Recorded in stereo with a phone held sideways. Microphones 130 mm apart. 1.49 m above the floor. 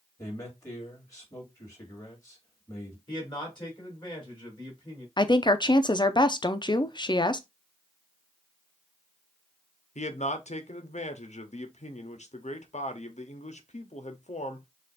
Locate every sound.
0.2 s a man speaking: 25° left (ahead or behind), 2.5 m
3.1 s a man speaking: 40° left (ahead or behind), 3 m
5.2 s a woman speaking: 40° left (ahead or behind), 0.5 m
9.9 s a man speaking: 70° left (ahead or behind), 0.8 m